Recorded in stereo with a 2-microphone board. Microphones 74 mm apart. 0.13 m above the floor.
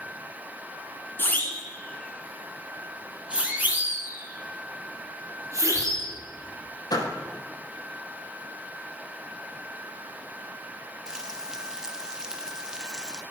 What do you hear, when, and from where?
1.2 s a siren: 30° left (ahead or behind), 2 m; by 6.1 s 45° right (ahead or behind), 4 m
6.9 s a door slam: 60° left (ahead or behind), 3.5 m
11.1 s frying: 10° right (ahead or behind), 1.2 m